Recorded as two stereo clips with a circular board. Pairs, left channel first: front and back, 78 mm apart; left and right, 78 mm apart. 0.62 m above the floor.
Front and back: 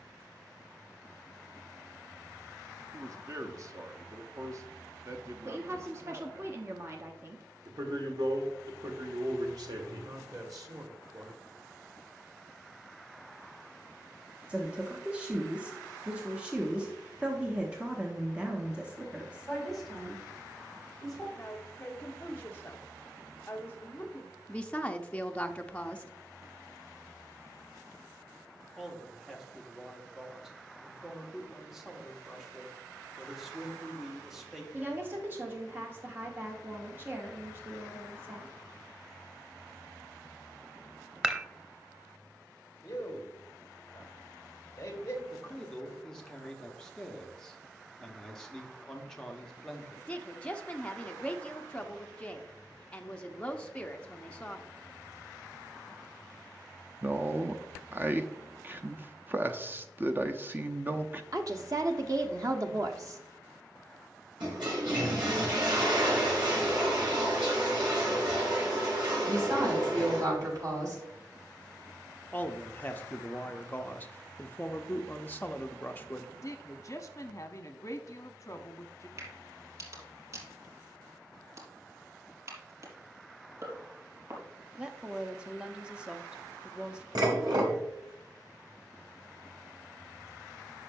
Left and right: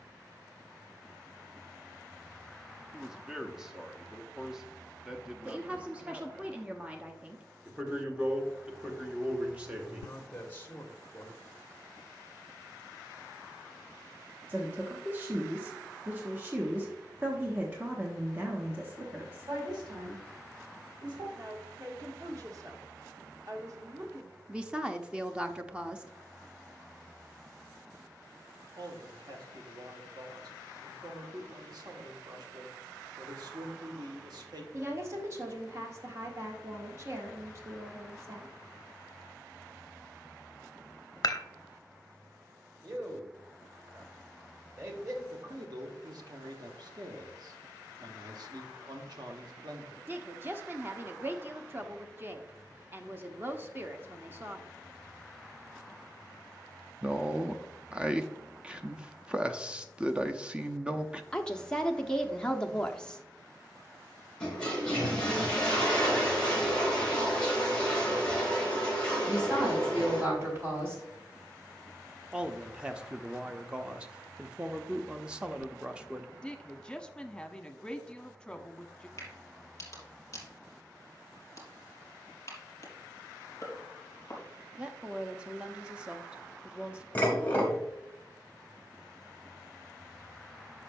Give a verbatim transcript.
He was very sorry, but of course, that did not... But you have some special point in your mind, I think. The quicker you go, the quicker you will reach safety. Not that sort, Clark. So he took off his shoes, which were shoes, though he had trodden them down into slippers. By this time, he said, "Now, pray compose yourself. I was looking." Besides, the old doctor paused. All of them passed through the line of bars, and crawling through like a subway platform, where the swiftly leave escaped. The youngest of the children passed the high-backed walnut chair in which the old lady sat. You! David, the cradle is carried upstairs, and I sleep on Charlie's blanket. Dick had just been having a great deal of trouble with Jay, and was in low spirits when they saw him. No, I confess that I see no... I just sat at the gate and held the horse. Besides, the old doctor paused. All of them passed through the wire gauze and form a group on the summit of the brushwood. Dick had just been having a great deal of trouble with... Let boil until lentils are soft, with one...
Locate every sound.
2.9 s a man speaking: 170° right, 0.9 m
5.5 s a woman speaking: 155° right, 0.9 m
7.7 s a man speaking: 165° right, 1.6 m
9.8 s a man speaking: 150° left, 1.5 m
14.5 s a woman speaking: 125° right, 1.2 m
19.4 s a woman speaking: 90° right, 4.5 m
21.4 s a woman speaking: 60° right, 1.4 m
24.5 s a woman speaking: 40° right, 0.6 m
28.8 s a man speaking: 95° right, 1.5 m
34.7 s a woman speaking: 125° right, 1.8 m
41.2 s dishes clattering: 105° left, 0.7 m
42.8 s a man speaking: 45° right, 2 m
45.3 s a man speaking: 80° right, 1.2 m
50.1 s a woman speaking: 60° right, 0.8 m
57.0 s a man speaking: 155° right, 0.6 m
61.3 s a woman speaking: 165° left, 0.9 m
64.4 s a toilet flushing: 165° left, 3.5 m
69.2 s a woman speaking: 145° right, 4 m
72.3 s a man speaking: 30° right, 0.6 m
76.4 s a woman speaking: 15° left, 0.8 m
79.2 s a crack: 140° left, 4 m
84.8 s a woman speaking: 135° right, 0.7 m
87.2 s dishes clattering: 160° left, 2 m